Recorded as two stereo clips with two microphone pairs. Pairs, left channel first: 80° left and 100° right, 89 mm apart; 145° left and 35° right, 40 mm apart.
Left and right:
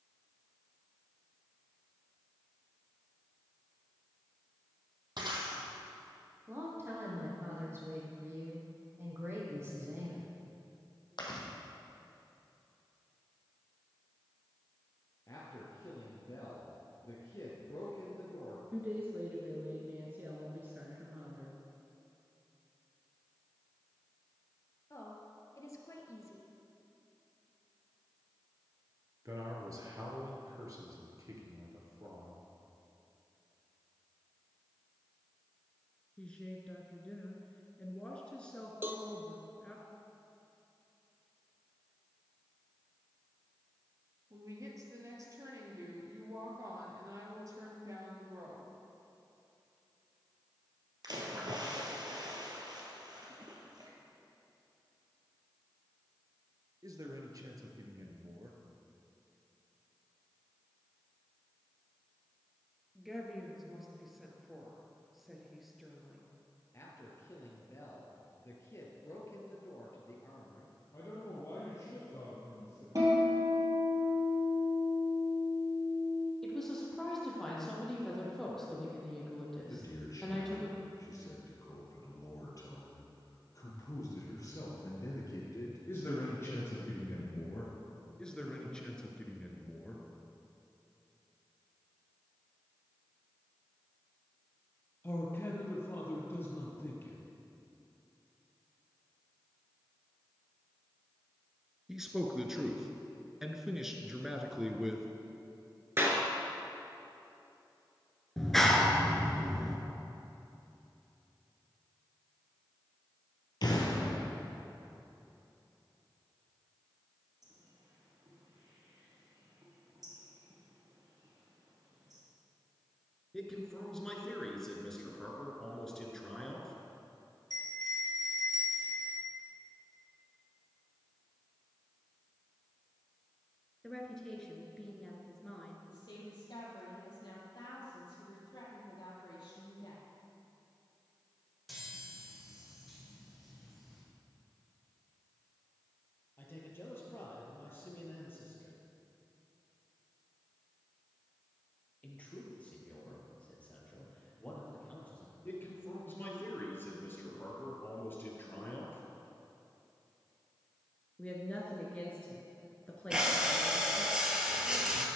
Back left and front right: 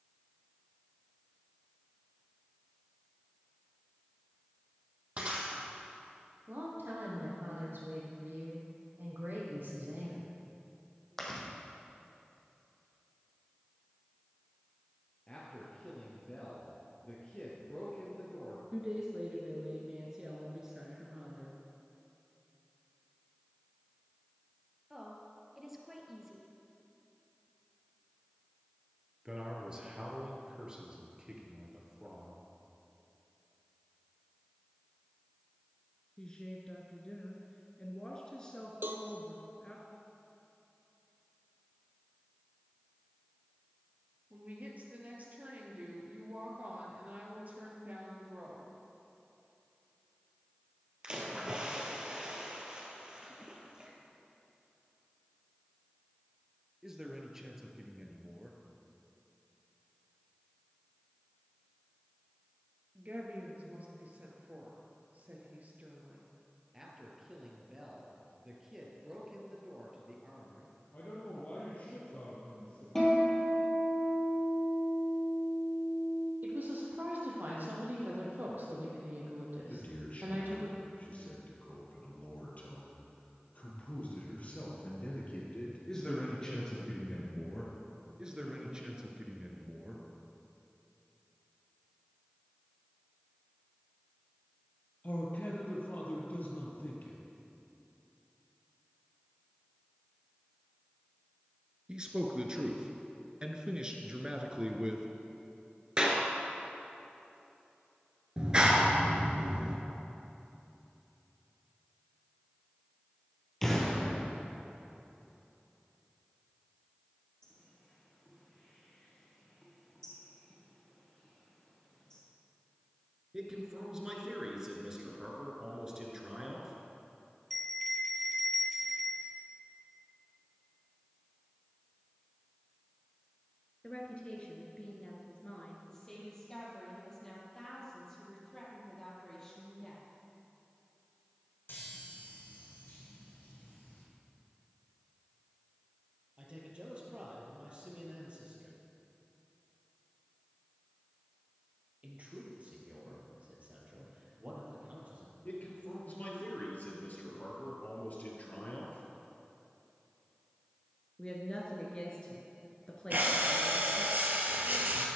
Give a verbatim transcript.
Well, tell him my father is waiting for you and Greg and Susanna. After killing Belle, the kid broke in the door. Two days later, they laid Nancy alone beside her mother. Oh, it is quite easy. Gunnar was howling curses and kicking like a frog. He shaved after dinner and washed himself all over. After When we get to the next turning, do you walk on and I will turn down the road. Is there any chance of getting any more? Gavions must be sent for, said he sternly. After killing Belle, the kid broke in the door to the armory. I don't know why you should buy from the city. It was a surprise to find so many feathered folks living in the eucalyptus. The dear child, and I took... she said to Cope in a lower tone, composed it herself and dedicated it. Is there any chance of getting any more? Is there any chance of getting any more? Our Canada father does not think it. He spoke the truth, and finished dramatically with, It confirms my theory, said Mister Parker, almost in triumph. The reputation being as it is mine, the state is discovering has now thousands who are threatened with operation and death. I take a jealous pride in my simian ancestry. In truth, Signor, said Sancho, one of the Count's... It confirms my theory, said Mister Parker, almost in triumph. We have nothing against him. The place is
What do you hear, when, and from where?
5.2 s breaking glass: 85° right, 2 m
6.5 s a woman speaking: 45° right, 3.5 m
11.2 s chewing: 65° left, 2.5 m
15.3 s a man speaking: 95° left, 2 m
18.7 s a woman speaking: 80° right, 1.5 m
24.9 s a woman speaking: 45° left, 1.9 m
29.2 s a man speaking: 90° right, 2.5 m
36.2 s a woman speaking: 130° left, 1.1 m
38.8 s a cowbell: 35° right, 0.9 m
44.3 s a woman speaking: 65° right, 2.5 m
51.0 s a splash: 95° right, 2.0 m
56.8 s a man speaking: 105° right, 1.6 m
63.0 s a woman speaking: 10° right, 2 m
66.7 s a man speaking: 40° left, 2 m
70.9 s a man speaking: 125° left, 2.5 m
73.0 s a guitar: 135° right, 3 m
76.4 s a woman speaking: 5° right, 3 m
79.7 s a man speaking: 110° left, 3 m
85.9 s a man speaking: 90° left, 1.8 m
88.2 s a man speaking: 10° left, 1.6 m
95.0 s a man speaking: 135° left, 3 m
101.9 s a man speaking: 20° right, 1.1 m
106.0 s a clap: 70° right, 1.5 m
108.4 s a clap: straight ahead, 1.2 m
113.6 s an explosion: 70° left, 1.9 m
117.4 s a bird: 140° right, 3 m
123.3 s a man speaking: 10° left, 1.8 m
127.5 s a bell: 65° left, 2.0 m
133.8 s a woman speaking: 155° left, 1.7 m
135.9 s a woman speaking: 75° left, 4 m
141.7 s a chime: 170° left, 3.5 m
146.4 s a man speaking: 20° left, 2.5 m
152.0 s a man speaking: 10° left, 3 m
155.4 s a man speaking: 135° left, 2.5 m
161.2 s a woman speaking: 130° left, 1.4 m
163.1 s breathing: 20° right, 1.3 m